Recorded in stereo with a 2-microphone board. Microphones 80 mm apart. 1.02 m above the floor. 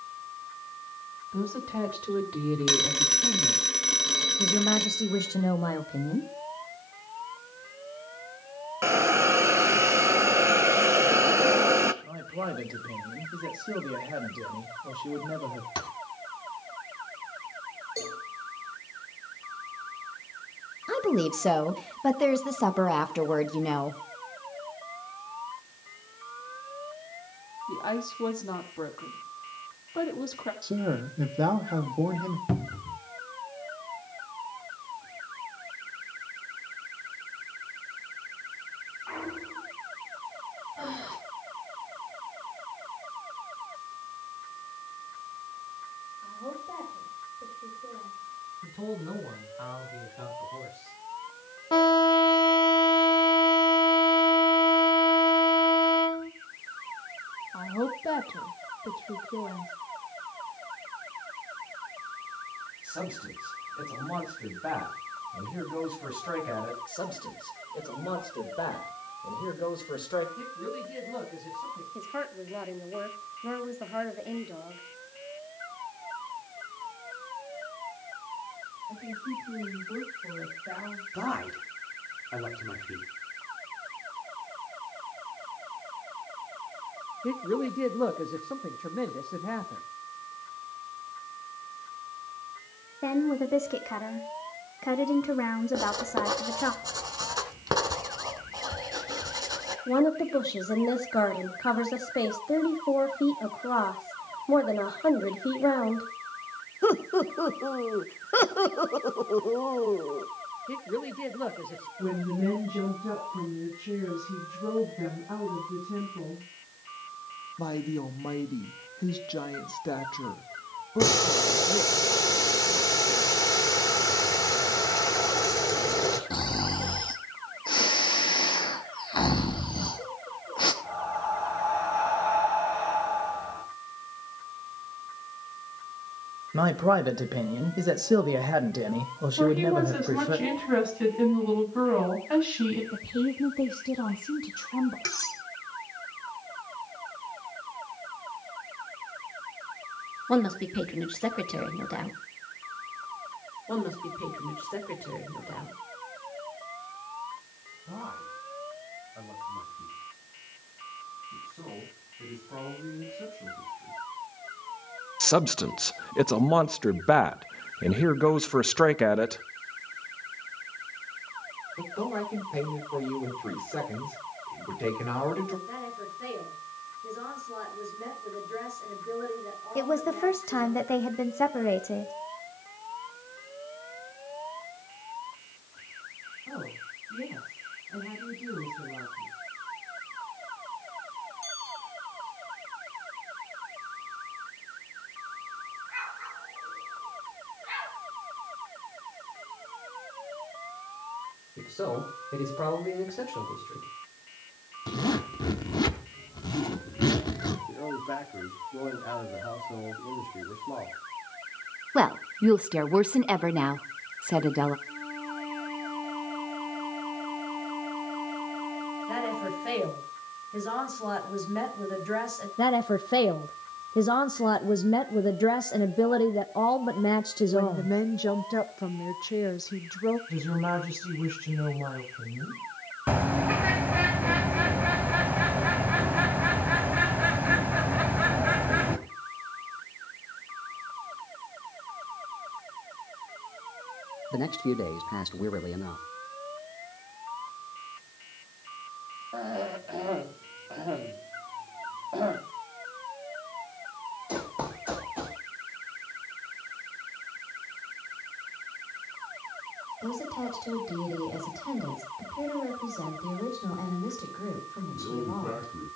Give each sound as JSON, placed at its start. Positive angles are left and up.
{"t": 1.3, "sound": "a woman speaking", "side_deg": -35, "distance_m": 4.0}
{"t": 2.7, "sound": "a phone ringing", "side_deg": -5, "distance_m": 0.5}
{"t": 4.4, "sound": "a woman speaking", "side_deg": 50, "distance_m": 1.4}
{"t": 8.8, "sound": "a hiss", "side_deg": -35, "distance_m": 0.9}
{"t": 12.0, "sound": "a man speaking", "side_deg": -70, "distance_m": 2.5}
{"t": 15.8, "sound": "tapping", "side_deg": 85, "distance_m": 2.0}
{"t": 18.0, "sound": "a cowbell", "side_deg": -35, "distance_m": 9.0}
{"t": 20.9, "sound": "a woman speaking", "side_deg": 5, "distance_m": 1.0}
{"t": 27.7, "sound": "a woman speaking", "side_deg": 60, "distance_m": 2.0}
{"t": 30.6, "sound": "a man speaking", "side_deg": -65, "distance_m": 1.8}
{"t": 32.5, "sound": "a cupboard door", "side_deg": -5, "distance_m": 0.6}
{"t": 39.1, "sound": "a clunk", "side_deg": -10, "distance_m": 6.0}
{"t": 40.8, "sound": "breathing", "side_deg": -10, "distance_m": 8.0}
{"t": 46.2, "sound": "a woman speaking", "side_deg": 20, "distance_m": 5.0}
{"t": 48.6, "sound": "a man speaking", "side_deg": -30, "distance_m": 7.5}
{"t": 51.7, "sound": "a violin", "side_deg": 65, "distance_m": 0.5}
{"t": 57.5, "sound": "a woman speaking", "side_deg": 60, "distance_m": 1.3}
{"t": 62.8, "sound": "a man speaking", "side_deg": -15, "distance_m": 7.0}
{"t": 66.9, "sound": "a man speaking", "side_deg": 80, "distance_m": 3.5}
{"t": 70.4, "sound": "a woman speaking", "side_deg": 0, "distance_m": 8.0}
{"t": 72.0, "sound": "a woman speaking", "side_deg": -5, "distance_m": 2.0}
{"t": 78.9, "sound": "a woman speaking", "side_deg": -30, "distance_m": 6.0}
{"t": 81.1, "sound": "a man speaking", "side_deg": 5, "distance_m": 3.0}
{"t": 87.2, "sound": "a woman speaking", "side_deg": 10, "distance_m": 1.1}
{"t": 93.0, "sound": "a woman speaking", "side_deg": 35, "distance_m": 1.9}
{"t": 95.7, "sound": "writing", "side_deg": -50, "distance_m": 1.5}
{"t": 99.9, "sound": "a woman speaking", "side_deg": 50, "distance_m": 1.9}
{"t": 106.8, "sound": "laughter", "side_deg": 25, "distance_m": 1.0}
{"t": 110.7, "sound": "a woman speaking", "side_deg": 20, "distance_m": 1.3}
{"t": 112.0, "sound": "a woman speaking", "side_deg": -30, "distance_m": 9.0}
{"t": 117.6, "sound": "a woman speaking", "side_deg": 60, "distance_m": 1.4}
{"t": 121.0, "sound": "boiling", "side_deg": 50, "distance_m": 2.5}
{"t": 126.3, "sound": "snoring", "side_deg": 80, "distance_m": 1.4}
{"t": 130.8, "sound": "breathing", "side_deg": -25, "distance_m": 10.0}
{"t": 136.5, "sound": "a man speaking", "side_deg": -55, "distance_m": 1.3}
{"t": 139.4, "sound": "a woman speaking", "side_deg": -15, "distance_m": 8.0}
{"t": 142.9, "sound": "a woman speaking", "side_deg": 65, "distance_m": 1.5}
{"t": 145.1, "sound": "cutlery clinking", "side_deg": 50, "distance_m": 1.8}
{"t": 150.3, "sound": "a woman speaking", "side_deg": 10, "distance_m": 1.9}
{"t": 153.7, "sound": "a woman speaking", "side_deg": 25, "distance_m": 4.0}
{"t": 157.8, "sound": "a man speaking", "side_deg": -35, "distance_m": 6.5}
{"t": 161.3, "sound": "a man speaking", "side_deg": -35, "distance_m": 7.0}
{"t": 165.2, "sound": "a man speaking", "side_deg": 5, "distance_m": 0.7}
{"t": 171.8, "sound": "a man speaking", "side_deg": 20, "distance_m": 4.0}
{"t": 175.7, "sound": "a woman speaking", "side_deg": -30, "distance_m": 10.0}
{"t": 179.8, "sound": "a woman speaking", "side_deg": 35, "distance_m": 1.2}
{"t": 186.5, "sound": "a woman speaking", "side_deg": -5, "distance_m": 7.5}
{"t": 191.4, "sound": "a bell", "side_deg": -40, "distance_m": 5.0}
{"t": 195.9, "sound": "an explosion", "side_deg": -20, "distance_m": 5.0}
{"t": 201.6, "sound": "a man speaking", "side_deg": 30, "distance_m": 3.5}
{"t": 204.9, "sound": "a zipper", "side_deg": 60, "distance_m": 1.1}
{"t": 207.7, "sound": "a man speaking", "side_deg": 40, "distance_m": 2.5}
{"t": 211.9, "sound": "a woman speaking", "side_deg": -15, "distance_m": 0.7}
{"t": 214.9, "sound": "a violin", "side_deg": -15, "distance_m": 8.5}
{"t": 219.1, "sound": "a woman speaking", "side_deg": 5, "distance_m": 5.5}
{"t": 222.6, "sound": "a woman speaking", "side_deg": 60, "distance_m": 0.6}
{"t": 227.5, "sound": "a woman speaking", "side_deg": 50, "distance_m": 0.9}
{"t": 230.3, "sound": "a woman speaking", "side_deg": -30, "distance_m": 6.5}
{"t": 233.1, "sound": "a bird", "side_deg": -20, "distance_m": 1.1}
{"t": 244.3, "sound": "a man speaking", "side_deg": 55, "distance_m": 0.9}
{"t": 249.3, "sound": "a cough", "side_deg": -75, "distance_m": 2.5}
{"t": 254.3, "sound": "running footsteps", "side_deg": -15, "distance_m": 3.5}
{"t": 260.0, "sound": "a woman speaking", "side_deg": 45, "distance_m": 4.5}
{"t": 264.9, "sound": "a man speaking", "side_deg": -15, "distance_m": 6.0}